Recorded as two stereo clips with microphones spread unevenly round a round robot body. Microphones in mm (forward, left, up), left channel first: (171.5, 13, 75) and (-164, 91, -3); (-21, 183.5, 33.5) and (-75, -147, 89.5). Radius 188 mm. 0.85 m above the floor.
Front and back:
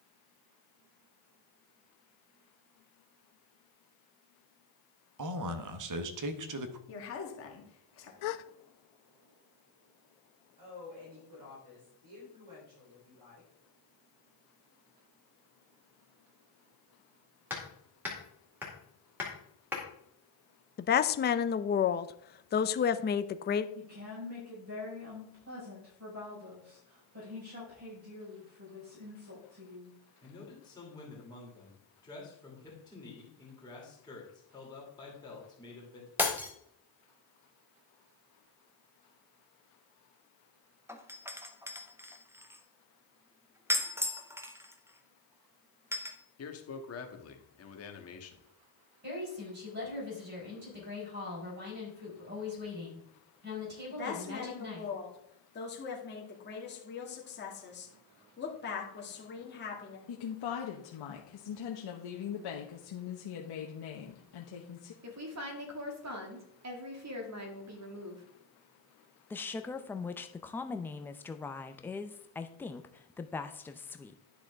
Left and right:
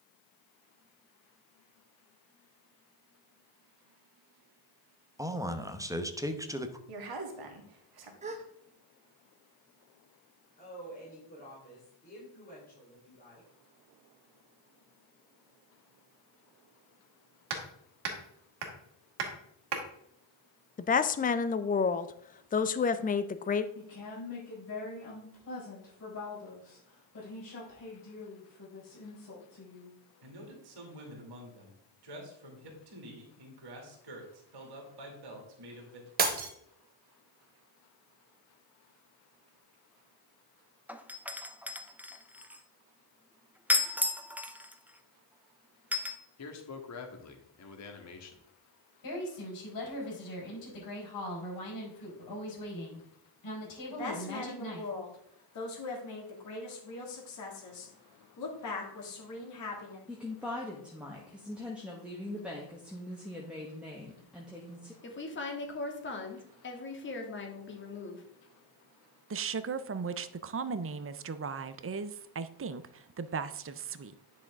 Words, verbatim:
All on Us as takes to the Your husband. So Oh, and he put off as influential, if you like. The best men in the world, those who have made the great... He can make it very unpleasant for Baldos, but he shall pay dearly for this insult to you. I noted some women among them, dressed from hip to knee in grass skirts held up by belts made of it. Here spoke rapidly and with animation. Very soon she led her visitor into the great hall where wine and fruit were always waiting, and on the table was a magic knife. Best men in the world, those who have made the greatest real successes, look back with serene happiness. He confided to Mike his intention of leaving the bank as soon as he had made a name and taking... If we find they correspond, every fear of mine will be removed. The sugar from which the common name is derived is, I think, the best of sweet.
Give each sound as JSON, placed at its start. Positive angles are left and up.
{"t": 5.2, "sound": "a man speaking", "azimuth_deg": 175, "distance_m": 0.9}
{"t": 6.9, "sound": "a woman speaking", "azimuth_deg": -70, "distance_m": 1.7}
{"t": 8.2, "sound": "a gasp", "azimuth_deg": -25, "distance_m": 0.6}
{"t": 10.6, "sound": "a woman speaking", "azimuth_deg": 145, "distance_m": 3.5}
{"t": 17.5, "sound": "hammering", "azimuth_deg": -110, "distance_m": 1.9}
{"t": 20.8, "sound": "a woman speaking", "azimuth_deg": 50, "distance_m": 0.6}
{"t": 23.8, "sound": "a woman speaking", "azimuth_deg": 125, "distance_m": 5.0}
{"t": 30.2, "sound": "a man speaking", "azimuth_deg": -95, "distance_m": 2.5}
{"t": 36.2, "sound": "breaking glass", "azimuth_deg": -90, "distance_m": 0.7}
{"t": 40.9, "sound": "a doorbell", "azimuth_deg": 155, "distance_m": 0.8}
{"t": 46.4, "sound": "a man speaking", "azimuth_deg": 40, "distance_m": 1.6}
{"t": 49.0, "sound": "a woman speaking", "azimuth_deg": 110, "distance_m": 5.0}
{"t": 53.9, "sound": "a woman speaking", "azimuth_deg": 50, "distance_m": 2.0}
{"t": 60.1, "sound": "a woman speaking", "azimuth_deg": -5, "distance_m": 1.2}
{"t": 65.0, "sound": "a woman speaking", "azimuth_deg": 130, "distance_m": 2.0}
{"t": 69.3, "sound": "a woman speaking", "azimuth_deg": -120, "distance_m": 0.5}